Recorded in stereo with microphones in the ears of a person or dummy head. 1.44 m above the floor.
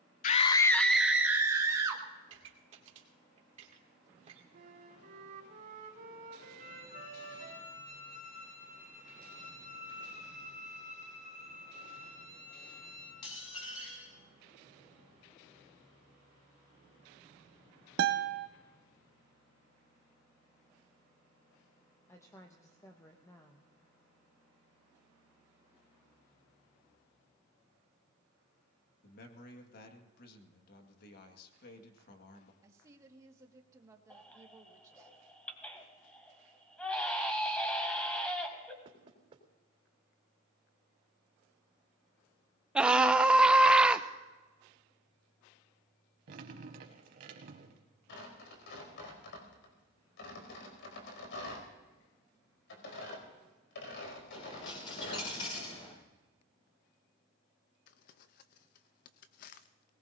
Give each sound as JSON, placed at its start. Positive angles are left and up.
{"t": 0.2, "sound": "a scream", "side_deg": 45, "distance_m": 0.7}
{"t": 2.3, "sound": "a pop", "side_deg": -45, "distance_m": 2.5}
{"t": 4.5, "sound": "a flute", "side_deg": -60, "distance_m": 3.5}
{"t": 6.6, "sound": "a violin", "side_deg": 50, "distance_m": 4.5}
{"t": 13.2, "sound": "dishes clattering", "side_deg": 35, "distance_m": 7.5}
{"t": 18.0, "sound": "a guitar", "side_deg": -60, "distance_m": 0.7}
{"t": 22.1, "sound": "a woman speaking", "side_deg": 20, "distance_m": 0.9}
{"t": 29.0, "sound": "a man speaking", "side_deg": 55, "distance_m": 2.0}
{"t": 32.6, "sound": "a woman speaking", "side_deg": -25, "distance_m": 2.0}
{"t": 34.1, "sound": "a baby crying", "side_deg": 5, "distance_m": 2.5}
{"t": 38.9, "sound": "knocking", "side_deg": -40, "distance_m": 3.5}
{"t": 42.8, "sound": "a scream", "side_deg": -10, "distance_m": 0.9}
{"t": 46.3, "sound": "dripping", "side_deg": -55, "distance_m": 2.0}
{"t": 48.1, "sound": "tearing paper", "side_deg": 70, "distance_m": 4.5}
{"t": 54.3, "sound": "a dropped coin", "side_deg": 30, "distance_m": 7.0}
{"t": 57.9, "sound": "crumpling", "side_deg": 50, "distance_m": 0.8}